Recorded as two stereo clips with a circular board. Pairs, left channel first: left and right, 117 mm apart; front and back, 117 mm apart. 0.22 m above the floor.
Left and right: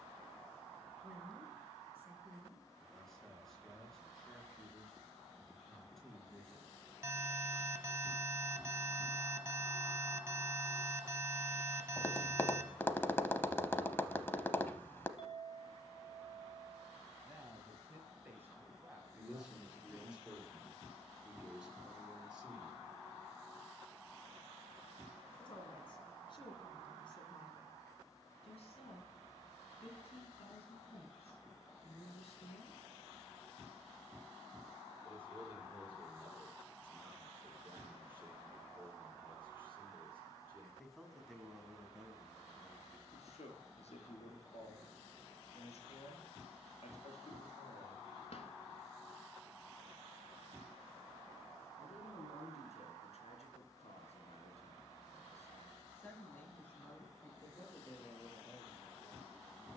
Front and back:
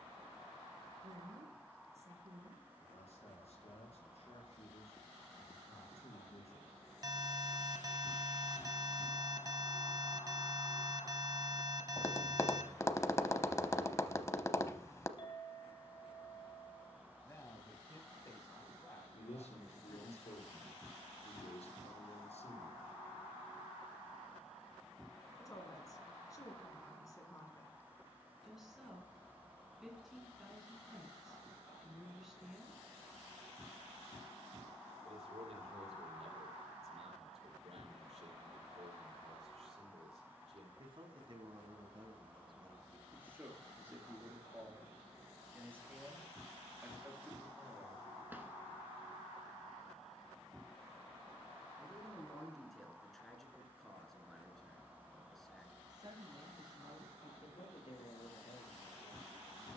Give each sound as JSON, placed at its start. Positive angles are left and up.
{"t": 1.0, "sound": "a woman speaking", "azimuth_deg": -170, "distance_m": 3.5}
{"t": 2.8, "sound": "a man speaking", "azimuth_deg": 5, "distance_m": 3.5}
{"t": 7.0, "sound": "an alarm", "azimuth_deg": -140, "distance_m": 1.1}
{"t": 12.0, "sound": "tapping", "azimuth_deg": 35, "distance_m": 0.7}
{"t": 15.2, "sound": "a clink", "azimuth_deg": 50, "distance_m": 1.8}
{"t": 17.2, "sound": "a man speaking", "azimuth_deg": -30, "distance_m": 1.4}
{"t": 19.1, "sound": "a man speaking", "azimuth_deg": -10, "distance_m": 4.5}
{"t": 25.4, "sound": "a woman speaking", "azimuth_deg": 55, "distance_m": 2.5}
{"t": 28.4, "sound": "a woman speaking", "azimuth_deg": 95, "distance_m": 3.0}
{"t": 35.0, "sound": "a man speaking", "azimuth_deg": -160, "distance_m": 5.5}
{"t": 40.8, "sound": "a man speaking", "azimuth_deg": 180, "distance_m": 1.7}
{"t": 43.1, "sound": "a man speaking", "azimuth_deg": 105, "distance_m": 3.0}
{"t": 48.3, "sound": "a drawer", "azimuth_deg": 105, "distance_m": 1.2}
{"t": 51.8, "sound": "a man speaking", "azimuth_deg": 85, "distance_m": 2.5}
{"t": 55.9, "sound": "a woman speaking", "azimuth_deg": 155, "distance_m": 1.5}
{"t": 57.4, "sound": "a man speaking", "azimuth_deg": 30, "distance_m": 5.0}